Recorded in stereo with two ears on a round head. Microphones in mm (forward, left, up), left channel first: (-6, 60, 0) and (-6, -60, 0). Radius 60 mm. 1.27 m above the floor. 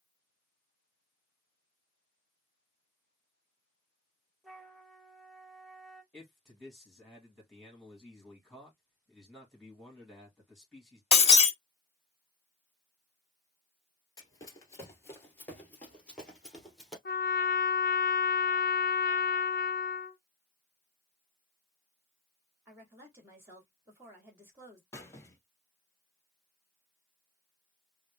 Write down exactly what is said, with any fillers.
If to this is added that the animal is easily caught, it is not to be wondered at that the species... I recollected myself before I had disclosed.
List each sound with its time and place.
4.4 s a flute: centre (ahead or behind), 0.7 m
6.1 s a man speaking: centre (ahead or behind), 2.5 m
11.1 s breaking glass: 45° left (ahead or behind), 1.0 m
14.2 s running footsteps: 25° left (ahead or behind), 1.3 m; by 16.9 s centre (ahead or behind), 1.9 m
17.1 s a trumpet: 70° left (ahead or behind), 0.6 m
22.7 s a woman speaking: 15° right (ahead or behind), 2 m
24.9 s a squeak: 20° left (ahead or behind), 1.0 m